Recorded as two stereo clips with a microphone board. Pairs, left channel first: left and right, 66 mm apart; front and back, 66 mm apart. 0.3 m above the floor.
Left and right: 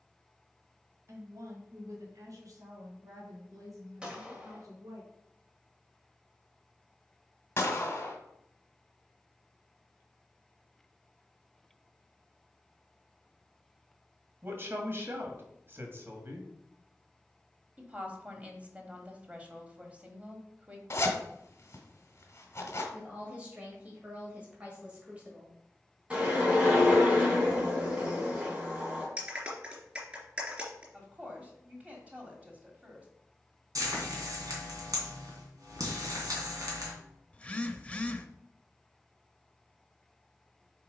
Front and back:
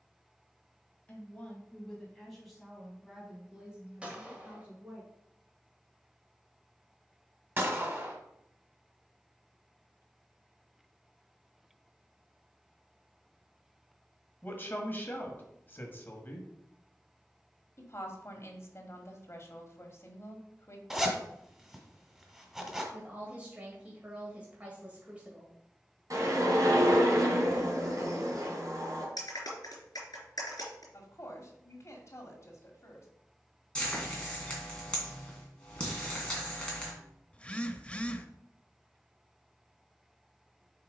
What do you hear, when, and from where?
1.1 s a woman speaking: 65° right, 1.9 m; by 5.0 s 110° right, 3 m
4.0 s a gunshot: 135° right, 1.6 m
7.6 s a gunshot: 135° left, 1.4 m
14.4 s a man speaking: 50° right, 1.4 m
17.8 s a woman speaking: 25° right, 1.3 m
20.9 s a zipper: 100° left, 1.4 m
22.9 s a woman speaking: 130° right, 1.6 m
26.1 s a whoosh: 160° right, 2.5 m
29.2 s a clap: 20° right, 3.5 m
30.9 s a woman speaking: 25° right, 1.3 m
33.8 s frying: 75° right, 2.5 m
37.3 s a phone buzzing: 50° left, 0.5 m